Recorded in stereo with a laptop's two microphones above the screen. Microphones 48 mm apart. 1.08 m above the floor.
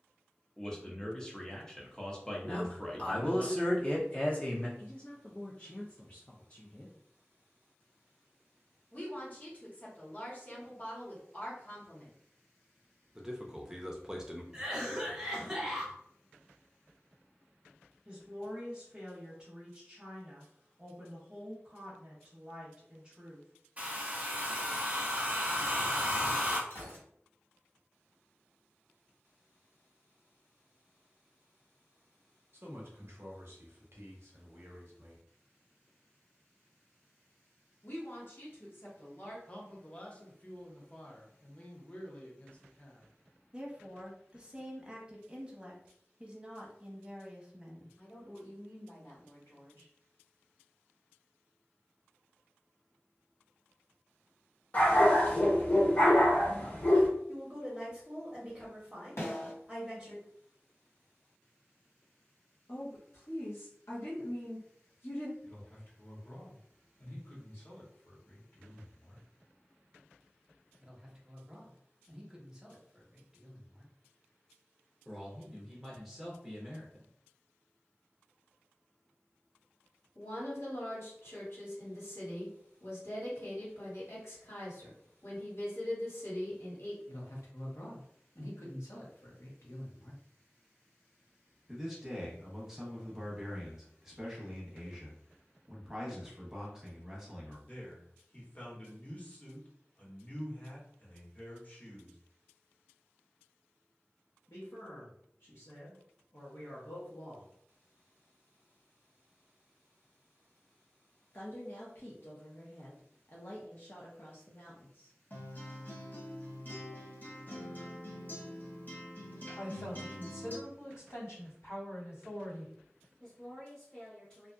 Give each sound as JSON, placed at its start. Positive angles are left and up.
{"t": 0.6, "sound": "a man speaking", "side_deg": 10, "distance_m": 0.6}
{"t": 2.5, "sound": "a man speaking", "side_deg": 30, "distance_m": 0.9}
{"t": 4.8, "sound": "a woman speaking", "side_deg": 30, "distance_m": 0.5}
{"t": 8.9, "sound": "a woman speaking", "side_deg": 35, "distance_m": 1.3}
{"t": 13.2, "sound": "a man speaking", "side_deg": -10, "distance_m": 0.7}
{"t": 14.5, "sound": "a cough", "side_deg": -15, "distance_m": 0.6}
{"t": 18.1, "sound": "a woman speaking", "side_deg": -15, "distance_m": 0.7}
{"t": 23.8, "sound": "a hair dryer", "side_deg": -30, "distance_m": 0.5}
{"t": 26.7, "sound": "a gunshot", "side_deg": 65, "distance_m": 1.6}
{"t": 32.5, "sound": "a man speaking", "side_deg": -55, "distance_m": 0.8}
{"t": 37.8, "sound": "a woman speaking", "side_deg": 50, "distance_m": 0.9}
{"t": 39.5, "sound": "a man speaking", "side_deg": 25, "distance_m": 0.6}
{"t": 43.5, "sound": "a woman speaking", "side_deg": -20, "distance_m": 0.9}
{"t": 48.0, "sound": "a woman speaking", "side_deg": 60, "distance_m": 1.7}
{"t": 54.7, "sound": "a dog barking", "side_deg": 35, "distance_m": 0.9}
{"t": 57.3, "sound": "a woman speaking", "side_deg": -10, "distance_m": 0.9}
{"t": 59.2, "sound": "a snare drum", "side_deg": 75, "distance_m": 2.0}
{"t": 62.7, "sound": "a woman speaking", "side_deg": 70, "distance_m": 0.9}
{"t": 65.4, "sound": "a man speaking", "side_deg": 50, "distance_m": 1.2}
{"t": 70.8, "sound": "a man speaking", "side_deg": -10, "distance_m": 1.0}
{"t": 75.0, "sound": "a man speaking", "side_deg": 0, "distance_m": 0.5}
{"t": 80.2, "sound": "a woman speaking", "side_deg": 75, "distance_m": 1.9}
{"t": 87.1, "sound": "a man speaking", "side_deg": 75, "distance_m": 1.1}
{"t": 91.7, "sound": "a man speaking", "side_deg": -10, "distance_m": 0.8}
{"t": 97.7, "sound": "a man speaking", "side_deg": 30, "distance_m": 1.3}
{"t": 104.5, "sound": "a man speaking", "side_deg": 70, "distance_m": 1.0}
{"t": 111.3, "sound": "a woman speaking", "side_deg": 50, "distance_m": 0.7}
{"t": 115.3, "sound": "a guitar", "side_deg": 40, "distance_m": 1.0}
{"t": 119.6, "sound": "a woman speaking", "side_deg": 75, "distance_m": 1.8}
{"t": 123.2, "sound": "a woman speaking", "side_deg": 30, "distance_m": 0.8}